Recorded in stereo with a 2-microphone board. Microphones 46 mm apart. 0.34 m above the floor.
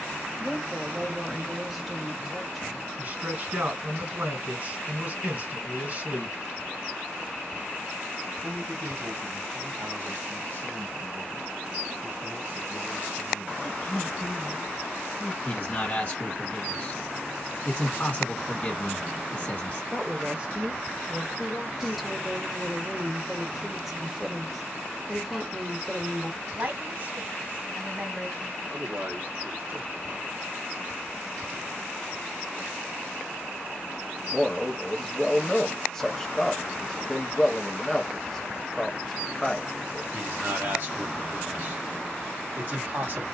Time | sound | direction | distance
0.4 | a woman speaking | 5° right (ahead or behind) | 1.9 m
3.0 | a man speaking | 40° right (ahead or behind) | 2.5 m
8.4 | a man speaking | 60° right (ahead or behind) | 2.5 m
13.6 | a woman speaking | 30° left (ahead or behind) | 1.8 m
15.4 | a man speaking | 40° left (ahead or behind) | 1.5 m
19.9 | a woman speaking | 25° right (ahead or behind) | 0.9 m
21.4 | a woman speaking | centre (ahead or behind) | 1.5 m
26.4 | a woman speaking | 40° right (ahead or behind) | 3 m
28.7 | a man speaking | 45° right (ahead or behind) | 2 m
34.3 | a man speaking | 10° left (ahead or behind) | 1.1 m
40.1 | a man speaking | 50° right (ahead or behind) | 2 m